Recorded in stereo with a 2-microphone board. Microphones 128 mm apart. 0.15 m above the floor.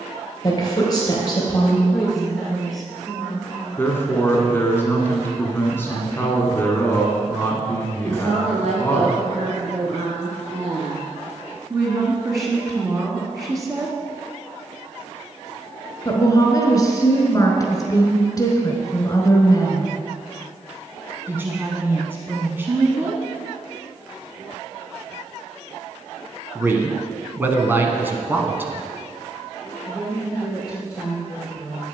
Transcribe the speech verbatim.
like footsteps upon the earth. Therefore, there is nothing to prevent some power thereof not being the act of the body. We hunt for sheep tomorrow, she said. But Muhammad was soon marked as being different from other men. Would you like an explanation of it? Read whether light is a quality.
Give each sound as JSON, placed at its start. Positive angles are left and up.
{"t": 0.4, "sound": "a woman speaking", "side_deg": 30, "distance_m": 3.5}
{"t": 1.9, "sound": "a woman speaking", "side_deg": 0, "distance_m": 2.0}
{"t": 3.8, "sound": "a man speaking", "side_deg": 15, "distance_m": 1.6}
{"t": 8.0, "sound": "a woman speaking", "side_deg": -65, "distance_m": 2.5}
{"t": 11.7, "sound": "a woman speaking", "side_deg": -25, "distance_m": 1.9}
{"t": 16.1, "sound": "a woman speaking", "side_deg": 30, "distance_m": 1.6}
{"t": 21.3, "sound": "a woman speaking", "side_deg": -15, "distance_m": 1.1}
{"t": 26.6, "sound": "a man speaking", "side_deg": -15, "distance_m": 1.1}
{"t": 29.9, "sound": "a woman speaking", "side_deg": 5, "distance_m": 3.5}